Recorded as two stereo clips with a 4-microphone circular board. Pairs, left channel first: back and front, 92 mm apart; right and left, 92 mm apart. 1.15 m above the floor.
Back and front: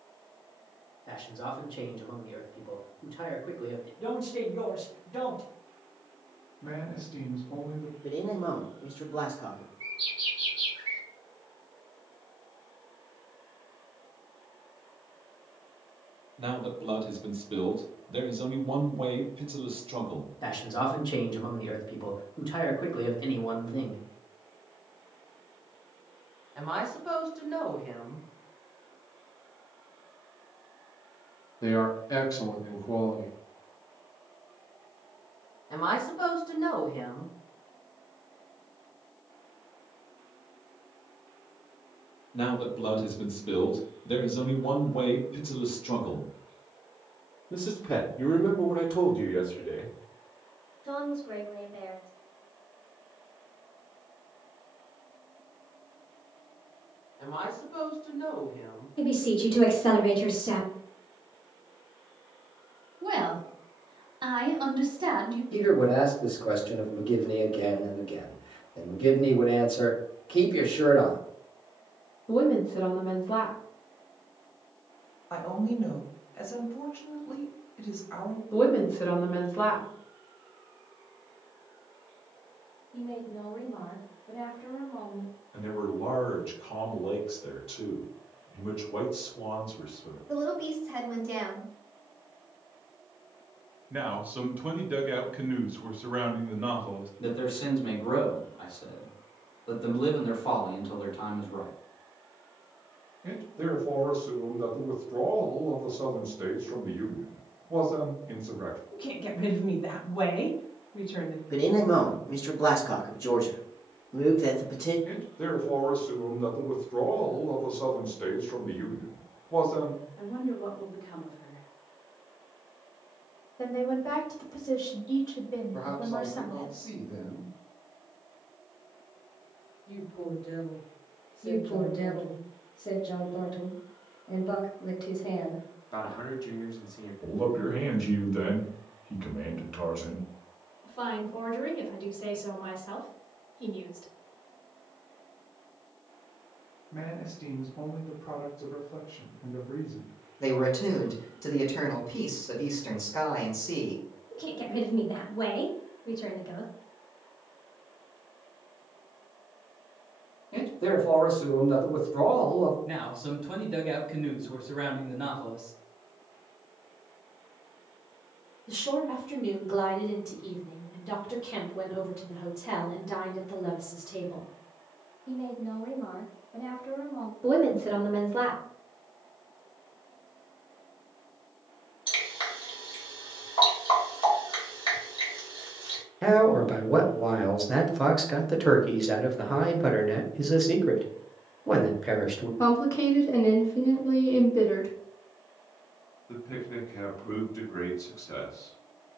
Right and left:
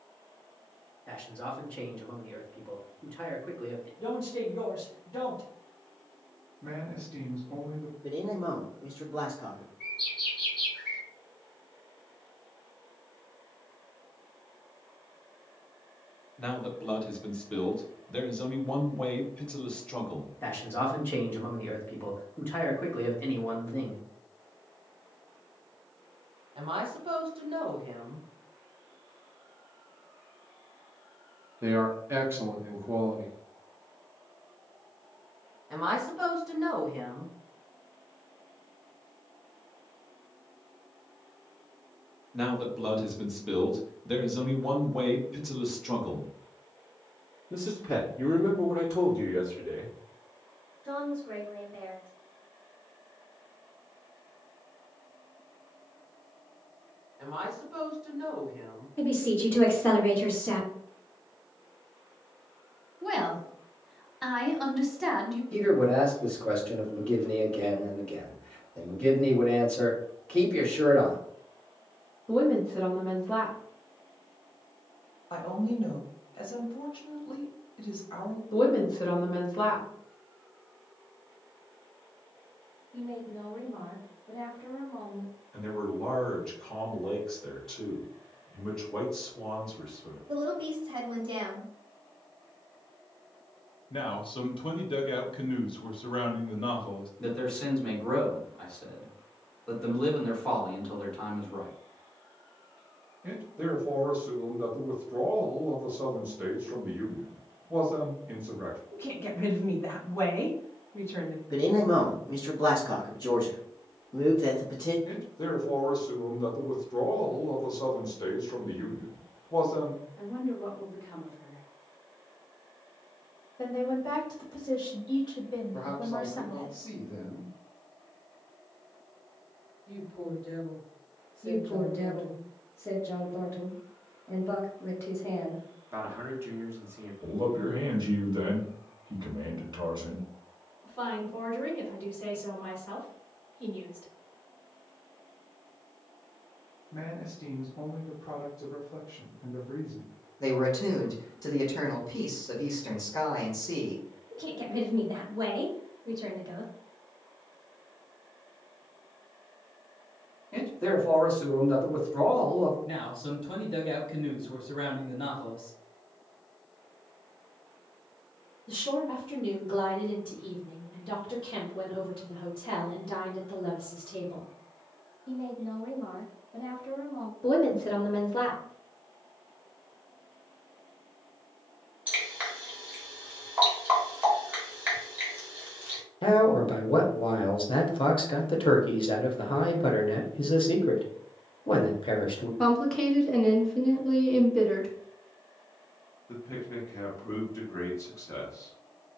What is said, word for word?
Passions often change among the Earth people, who tire quickly of... Don't sting yours! Don't! Man esteems only the... Good evening, Mom. Here's your glass coffee. Now that blood has been spilled, there is only one way, pitiless struggle. Passions often change among the Earth people, who tire quickly of any one thing. Am I supposed to know him? They are excellent in quality. Am I supposed to know him? Now that blood has been spilled, there is only one way, pitiless struggle. Missus Pett, you remember what I told you yesterday? Dawn was gravely embarrassed. Am I supposed to know him? I beseech you to accelerate your step. Well, I understand you... Peter would ask this question of McGivney again and again. And McGivney would answer, keep your shirt on. The women sit on the men's lap. I only know, as unfortunately, it is our... The women sit on the men's lap. He made no remark, but after a moment... And there were large, calm lakes there, too, in which white swans were swimming. The little beast's head went down. Now, some twenty dugout canoes were surrounding the Nautilus. That their sins may grow, I said. Let them live in their folly until their time is ripe. It therefore assumed that the withdrawal of the southern states from the Union was an insurrection. You can't get rid of me that way, returned the... Good evening, Mom. Mister Glasscock of Georgia. Move that the petition... It therefore assumed that the withdrawal of the southern states from the Union was an... I wonder what will become of her. Then they went back to the position each had been in when Marcel did not see then. You poor devil. You poor devil, said John Thornton, and Buck licked his hand. About a hundred juniors and seniors. Hold up your hands, you then, he commanded Tarzan. Fine forgery, if I do say so myself, he mused. Man esteems only the products of reflection and of reason. They were attuned to the eternal peace of eastern sky and sea. You can't get rid of me that way, returned the ghost. It therefore assumed that the withdrawal of... Now, some twenty dugout canoes were surrounding the Nautilus. The short afternoon glided into evening, and Doctor Kemp went over to the hotel and dined at the Levises' table. He made no remark, but after a moment... The women sit on the men's lap. How or by what wiles Matt Fox got the turkeys out of the high butternut is a secret. One that perished. Complicated and infinitely embittered. The picnic had proved a great success.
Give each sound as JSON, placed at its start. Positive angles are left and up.
{"t": 1.1, "sound": "a man speaking", "azimuth_deg": -165, "distance_m": 1.1}
{"t": 4.0, "sound": "a man speaking", "azimuth_deg": -135, "distance_m": 1.0}
{"t": 6.6, "sound": "a man speaking", "azimuth_deg": -160, "distance_m": 1.2}
{"t": 8.0, "sound": "a man speaking", "azimuth_deg": -140, "distance_m": 1.8}
{"t": 9.8, "sound": "a bird", "azimuth_deg": 180, "distance_m": 1.8}
{"t": 16.4, "sound": "a man speaking", "azimuth_deg": -10, "distance_m": 0.6}
{"t": 20.4, "sound": "a man speaking", "azimuth_deg": -155, "distance_m": 1.0}
{"t": 26.6, "sound": "a woman speaking", "azimuth_deg": 85, "distance_m": 0.8}
{"t": 31.6, "sound": "a man speaking", "azimuth_deg": 145, "distance_m": 0.7}
{"t": 35.7, "sound": "a woman speaking", "azimuth_deg": 175, "distance_m": 0.7}
{"t": 42.3, "sound": "a man speaking", "azimuth_deg": 180, "distance_m": 0.8}
{"t": 47.5, "sound": "a man speaking", "azimuth_deg": -140, "distance_m": 1.8}
{"t": 50.8, "sound": "a woman speaking", "azimuth_deg": -170, "distance_m": 1.6}
{"t": 57.2, "sound": "a woman speaking", "azimuth_deg": 175, "distance_m": 1.2}
{"t": 59.0, "sound": "a woman speaking", "azimuth_deg": -160, "distance_m": 1.3}
{"t": 63.0, "sound": "a woman speaking", "azimuth_deg": 0, "distance_m": 0.7}
{"t": 65.5, "sound": "a man speaking", "azimuth_deg": -165, "distance_m": 1.5}
{"t": 72.3, "sound": "a woman speaking", "azimuth_deg": -170, "distance_m": 0.7}
{"t": 75.3, "sound": "a woman speaking", "azimuth_deg": -115, "distance_m": 1.0}
{"t": 78.5, "sound": "a woman speaking", "azimuth_deg": -120, "distance_m": 1.0}
{"t": 82.9, "sound": "a woman speaking", "azimuth_deg": -140, "distance_m": 1.3}
{"t": 85.5, "sound": "a man speaking", "azimuth_deg": -175, "distance_m": 1.5}
{"t": 90.3, "sound": "a woman speaking", "azimuth_deg": 80, "distance_m": 0.8}
{"t": 93.9, "sound": "a man speaking", "azimuth_deg": -70, "distance_m": 0.6}
{"t": 97.2, "sound": "a man speaking", "azimuth_deg": -170, "distance_m": 1.3}
{"t": 103.2, "sound": "a man speaking", "azimuth_deg": 30, "distance_m": 0.7}
{"t": 108.9, "sound": "a woman speaking", "azimuth_deg": -155, "distance_m": 1.0}
{"t": 111.5, "sound": "a man speaking", "azimuth_deg": -125, "distance_m": 1.3}
{"t": 115.0, "sound": "a man speaking", "azimuth_deg": -110, "distance_m": 0.8}
{"t": 120.2, "sound": "a woman speaking", "azimuth_deg": -150, "distance_m": 1.4}
{"t": 123.6, "sound": "a woman speaking", "azimuth_deg": -130, "distance_m": 1.1}
{"t": 125.7, "sound": "a man speaking", "azimuth_deg": -110, "distance_m": 1.0}
{"t": 129.9, "sound": "a woman speaking", "azimuth_deg": -170, "distance_m": 1.7}
{"t": 131.4, "sound": "a woman speaking", "azimuth_deg": -150, "distance_m": 0.9}
{"t": 135.9, "sound": "a man speaking", "azimuth_deg": 150, "distance_m": 0.8}
{"t": 137.2, "sound": "a man speaking", "azimuth_deg": 90, "distance_m": 1.1}
{"t": 140.8, "sound": "a woman speaking", "azimuth_deg": -155, "distance_m": 1.9}
{"t": 146.9, "sound": "a man speaking", "azimuth_deg": -125, "distance_m": 0.8}
{"t": 150.4, "sound": "a man speaking", "azimuth_deg": -130, "distance_m": 1.0}
{"t": 154.3, "sound": "a woman speaking", "azimuth_deg": 135, "distance_m": 0.9}
{"t": 160.5, "sound": "a man speaking", "azimuth_deg": -165, "distance_m": 1.4}
{"t": 162.8, "sound": "a man speaking", "azimuth_deg": -90, "distance_m": 0.8}
{"t": 168.7, "sound": "a woman speaking", "azimuth_deg": -120, "distance_m": 0.7}
{"t": 175.3, "sound": "a woman speaking", "azimuth_deg": -120, "distance_m": 1.1}
{"t": 177.4, "sound": "a woman speaking", "azimuth_deg": -65, "distance_m": 0.6}
{"t": 182.1, "sound": "dripping", "azimuth_deg": 160, "distance_m": 1.1}
{"t": 186.2, "sound": "a man speaking", "azimuth_deg": -90, "distance_m": 0.6}
{"t": 192.6, "sound": "a woman speaking", "azimuth_deg": -170, "distance_m": 0.7}
{"t": 196.3, "sound": "a man speaking", "azimuth_deg": -135, "distance_m": 0.7}